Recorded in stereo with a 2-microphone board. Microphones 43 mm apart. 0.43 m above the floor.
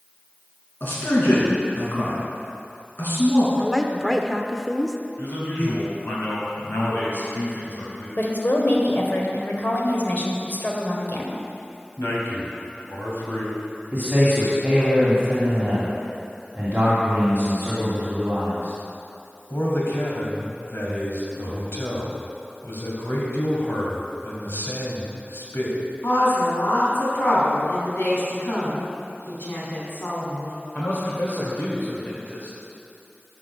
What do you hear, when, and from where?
0.8 s a man speaking: 50° left (ahead or behind), 4 m
3.6 s a woman speaking: centre (ahead or behind), 0.9 m
5.2 s a man speaking: 50° left (ahead or behind), 3.5 m
8.2 s a woman speaking: 45° left (ahead or behind), 1.7 m
12.0 s a man speaking: 65° left (ahead or behind), 3 m
13.9 s a man speaking: 35° right (ahead or behind), 2.5 m
19.5 s a man speaking: 65° left (ahead or behind), 3 m
26.0 s a woman speaking: 55° left (ahead or behind), 3.5 m
30.7 s a man speaking: 45° left (ahead or behind), 1.8 m